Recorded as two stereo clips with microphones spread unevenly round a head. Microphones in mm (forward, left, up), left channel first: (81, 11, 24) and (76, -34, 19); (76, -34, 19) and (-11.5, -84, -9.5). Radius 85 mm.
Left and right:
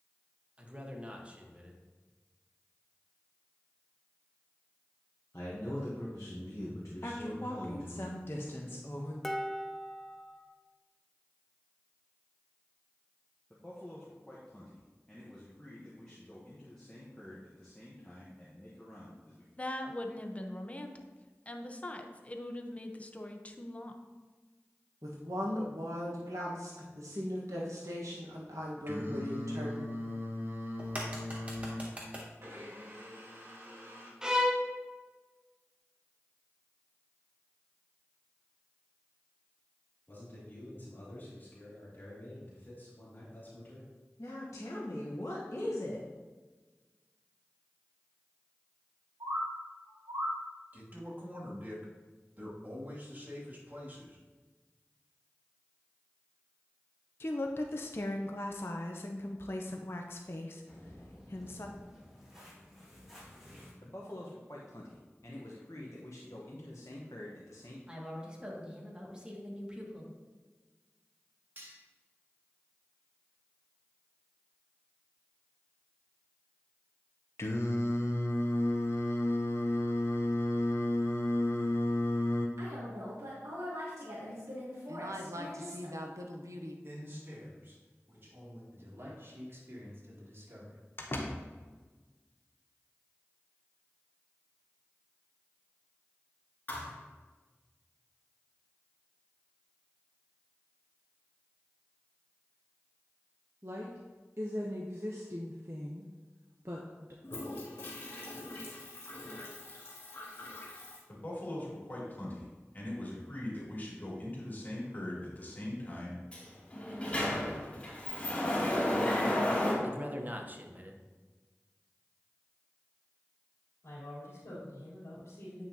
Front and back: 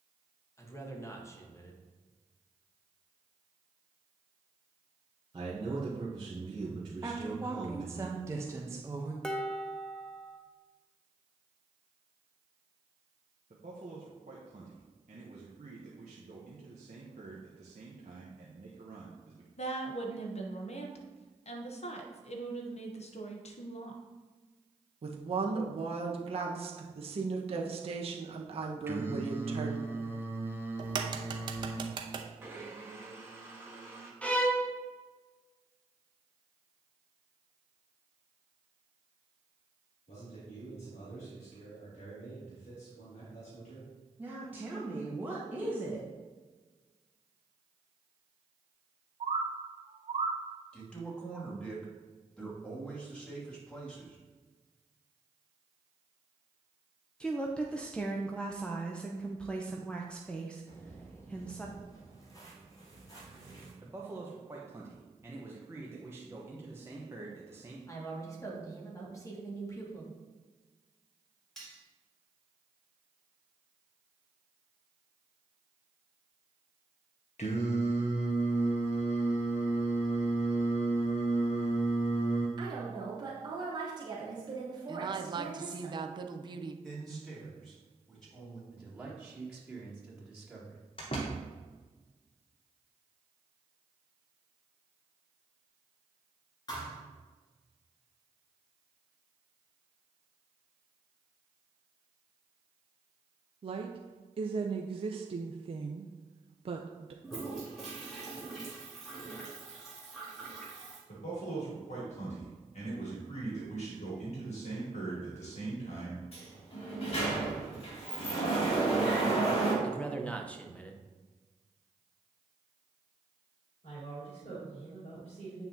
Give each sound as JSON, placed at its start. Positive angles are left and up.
{"t": 0.6, "sound": "a man speaking", "azimuth_deg": -35, "distance_m": 1.4}
{"t": 5.3, "sound": "a man speaking", "azimuth_deg": 145, "distance_m": 1.0}
{"t": 7.0, "sound": "a woman speaking", "azimuth_deg": 145, "distance_m": 0.8}
{"t": 9.2, "sound": "dishes clattering", "azimuth_deg": 30, "distance_m": 0.5}
{"t": 13.5, "sound": "a man speaking", "azimuth_deg": 165, "distance_m": 0.9}
{"t": 19.6, "sound": "a woman speaking", "azimuth_deg": 20, "distance_m": 1.0}
{"t": 25.0, "sound": "a woman speaking", "azimuth_deg": -125, "distance_m": 1.4}
{"t": 28.9, "sound": "singing", "azimuth_deg": -75, "distance_m": 1.2}
{"t": 30.8, "sound": "a crack", "azimuth_deg": -145, "distance_m": 0.7}
{"t": 32.4, "sound": "a blender", "azimuth_deg": -80, "distance_m": 2.5}
{"t": 34.2, "sound": "a violin", "azimuth_deg": -20, "distance_m": 0.9}
{"t": 40.1, "sound": "a man speaking", "azimuth_deg": 40, "distance_m": 3.0}
{"t": 44.2, "sound": "a woman speaking", "azimuth_deg": 125, "distance_m": 1.4}
{"t": 49.2, "sound": "a bird", "azimuth_deg": -120, "distance_m": 1.1}
{"t": 50.7, "sound": "a man speaking", "azimuth_deg": -50, "distance_m": 2.5}
{"t": 57.2, "sound": "a woman speaking", "azimuth_deg": 100, "distance_m": 0.6}
{"t": 60.7, "sound": "footsteps", "azimuth_deg": -15, "distance_m": 2.5}
{"t": 63.8, "sound": "a man speaking", "azimuth_deg": 130, "distance_m": 1.0}
{"t": 67.9, "sound": "a woman speaking", "azimuth_deg": -25, "distance_m": 2.0}
{"t": 71.6, "sound": "cutlery clinking", "azimuth_deg": -50, "distance_m": 3.0}
{"t": 77.4, "sound": "singing", "azimuth_deg": 65, "distance_m": 0.8}
{"t": 82.6, "sound": "a woman speaking", "azimuth_deg": -105, "distance_m": 1.4}
{"t": 84.9, "sound": "a woman speaking", "azimuth_deg": -100, "distance_m": 0.8}
{"t": 86.8, "sound": "a man speaking", "azimuth_deg": -60, "distance_m": 2.5}
{"t": 88.7, "sound": "a man speaking", "azimuth_deg": -70, "distance_m": 3.5}
{"t": 91.0, "sound": "a door slam", "azimuth_deg": 60, "distance_m": 1.0}
{"t": 96.7, "sound": "a thud", "azimuth_deg": 50, "distance_m": 2.5}
{"t": 103.6, "sound": "a woman speaking", "azimuth_deg": -125, "distance_m": 0.5}
{"t": 107.2, "sound": "a toilet flushing", "azimuth_deg": 105, "distance_m": 1.2}
{"t": 111.1, "sound": "a man speaking", "azimuth_deg": 35, "distance_m": 3.0}
{"t": 116.3, "sound": "a sliding door", "azimuth_deg": 20, "distance_m": 3.0}
{"t": 119.8, "sound": "a man speaking", "azimuth_deg": -45, "distance_m": 1.0}
{"t": 123.8, "sound": "a woman speaking", "azimuth_deg": 80, "distance_m": 3.5}